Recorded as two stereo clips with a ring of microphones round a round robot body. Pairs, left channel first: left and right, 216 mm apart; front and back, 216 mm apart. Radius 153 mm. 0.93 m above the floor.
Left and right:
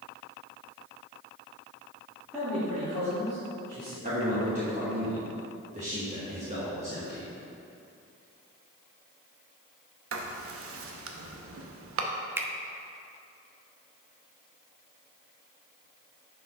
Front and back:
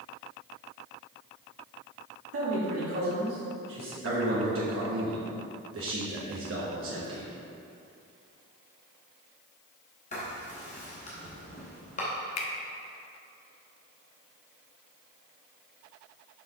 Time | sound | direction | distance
2.3 | a man speaking | 175° right | 2 m
4.0 | a man speaking | 150° right | 1.1 m
10.1 | writing | 70° right | 0.9 m
12.4 | a finger snap | 10° right | 1.0 m